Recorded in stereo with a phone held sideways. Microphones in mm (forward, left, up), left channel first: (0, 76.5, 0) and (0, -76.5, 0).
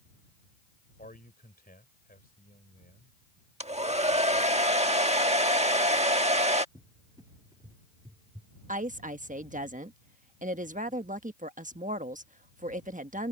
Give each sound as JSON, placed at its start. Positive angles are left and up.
{"t": 1.0, "sound": "a man speaking", "side_deg": 70}
{"t": 3.6, "sound": "a hair dryer", "side_deg": -45}
{"t": 6.8, "sound": "a cupboard door", "side_deg": -20}
{"t": 8.7, "sound": "a woman speaking", "side_deg": -55}